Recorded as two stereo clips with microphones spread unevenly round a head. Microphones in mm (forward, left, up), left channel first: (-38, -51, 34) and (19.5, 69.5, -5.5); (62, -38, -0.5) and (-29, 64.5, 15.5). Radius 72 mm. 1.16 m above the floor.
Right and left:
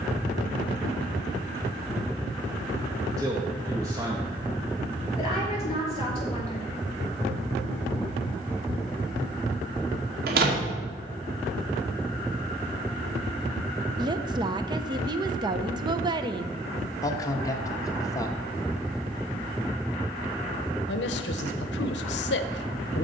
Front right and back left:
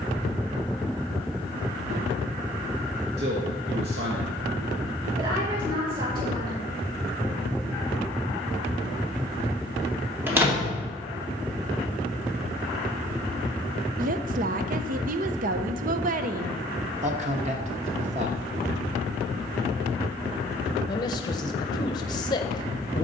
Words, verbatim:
Still, he was silent. But Ivor did not stop to wonder. Looks like as if he was going to a wedding. I'll contact him on the phone. My mistress is notoriously sick.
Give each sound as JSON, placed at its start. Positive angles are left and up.
{"t": 3.2, "sound": "a man speaking", "azimuth_deg": 130, "distance_m": 1.2}
{"t": 5.2, "sound": "a woman speaking", "azimuth_deg": -170, "distance_m": 5.0}
{"t": 10.3, "sound": "a door slam", "azimuth_deg": 55, "distance_m": 2.0}
{"t": 14.0, "sound": "a woman speaking", "azimuth_deg": 110, "distance_m": 0.7}
{"t": 17.0, "sound": "a man speaking", "azimuth_deg": 180, "distance_m": 1.1}
{"t": 20.9, "sound": "a man speaking", "azimuth_deg": -110, "distance_m": 0.6}